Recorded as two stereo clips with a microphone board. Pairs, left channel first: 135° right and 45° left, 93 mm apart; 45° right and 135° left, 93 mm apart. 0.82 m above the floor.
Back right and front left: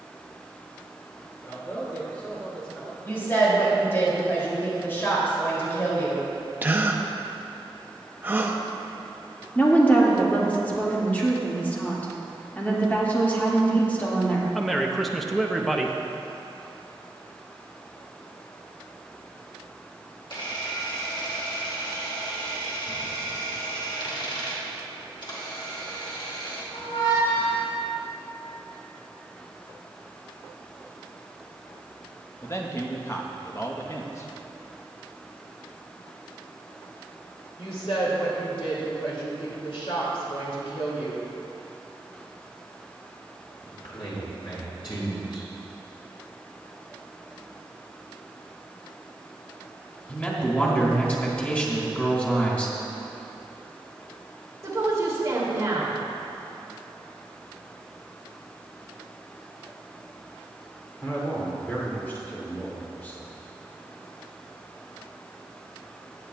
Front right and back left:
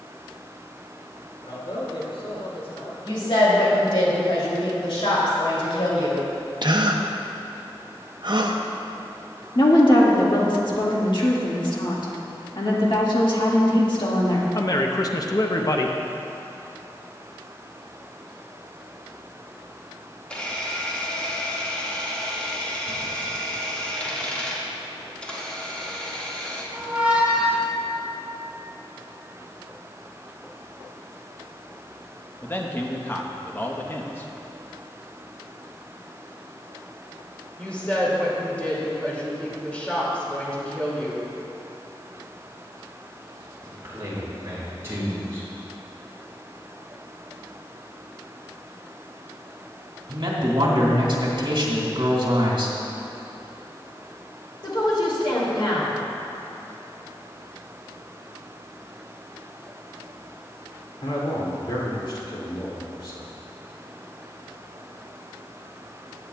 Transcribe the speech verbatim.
You said what you did because you think the shock's going to kill you. No one doubted that Willis had spoken the truth in his taunt, and that the bachelors had indeed stolen their... A Merry Christmas to everybody. But then came the cop with all the hints. You said what you did because you think the shock's going to kill you. Playing bad tunes. He met the wonder and expectation in the girl's eyes. Suppose you stand down. And I want very much to kill you all.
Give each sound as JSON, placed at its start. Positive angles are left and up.
{"t": 1.4, "sound": "a man speaking", "azimuth_deg": -70, "distance_m": 2.5}
{"t": 3.0, "sound": "a woman speaking", "azimuth_deg": -70, "distance_m": 2.5}
{"t": 6.6, "sound": "a gasp", "azimuth_deg": 110, "distance_m": 0.6}
{"t": 9.6, "sound": "a woman speaking", "azimuth_deg": -65, "distance_m": 1.7}
{"t": 14.6, "sound": "a man speaking", "azimuth_deg": -45, "distance_m": 0.7}
{"t": 20.3, "sound": "a camera shutter", "azimuth_deg": -120, "distance_m": 1.5}
{"t": 26.7, "sound": "a squeak", "azimuth_deg": -150, "distance_m": 1.9}
{"t": 32.4, "sound": "a man speaking", "azimuth_deg": -100, "distance_m": 0.9}
{"t": 37.6, "sound": "a woman speaking", "azimuth_deg": -120, "distance_m": 2.5}
{"t": 43.6, "sound": "a man speaking", "azimuth_deg": -165, "distance_m": 3.0}
{"t": 50.1, "sound": "a man speaking", "azimuth_deg": 155, "distance_m": 2.5}
{"t": 54.6, "sound": "a woman speaking", "azimuth_deg": -10, "distance_m": 2.5}
{"t": 61.0, "sound": "a man speaking", "azimuth_deg": -65, "distance_m": 2.5}